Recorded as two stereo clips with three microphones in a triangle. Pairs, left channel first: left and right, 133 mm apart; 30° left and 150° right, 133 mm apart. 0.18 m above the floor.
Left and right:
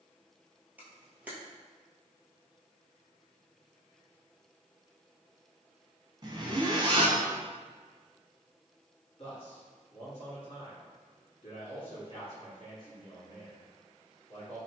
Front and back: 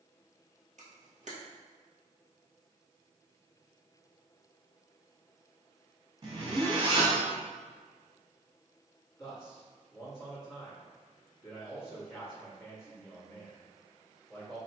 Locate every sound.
0.8 s a camera shutter: 165° right, 1.2 m
6.2 s a zipper: 130° right, 0.9 m
9.2 s a man speaking: 120° left, 2.0 m